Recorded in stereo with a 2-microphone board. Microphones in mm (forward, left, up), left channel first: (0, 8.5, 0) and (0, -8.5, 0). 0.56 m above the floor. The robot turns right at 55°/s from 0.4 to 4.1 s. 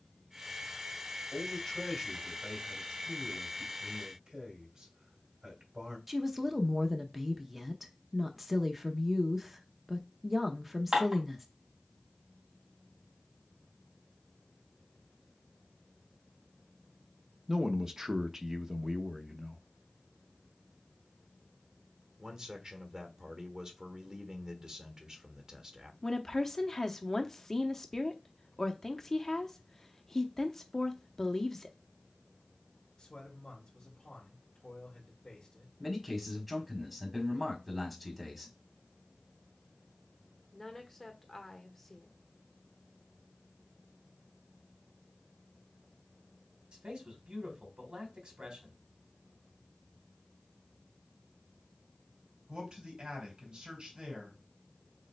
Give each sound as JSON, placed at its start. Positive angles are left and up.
{"t": 1.3, "sound": "a man speaking", "azimuth_deg": 150, "distance_m": 2.5}
{"t": 6.1, "sound": "a woman speaking", "side_deg": -5, "distance_m": 0.6}
{"t": 10.9, "sound": "dishes clattering", "side_deg": -70, "distance_m": 2.5}
{"t": 17.5, "sound": "a man speaking", "side_deg": -30, "distance_m": 0.6}
{"t": 22.2, "sound": "a man speaking", "side_deg": -40, "distance_m": 1.3}
{"t": 26.0, "sound": "a woman speaking", "side_deg": 20, "distance_m": 0.7}
{"t": 33.0, "sound": "a man speaking", "side_deg": 50, "distance_m": 1.9}
{"t": 35.8, "sound": "a man speaking", "side_deg": 5, "distance_m": 1.4}
{"t": 40.5, "sound": "a woman speaking", "side_deg": 20, "distance_m": 1.2}
{"t": 46.7, "sound": "a man speaking", "side_deg": -65, "distance_m": 1.9}
{"t": 52.5, "sound": "a man speaking", "side_deg": -65, "distance_m": 3.5}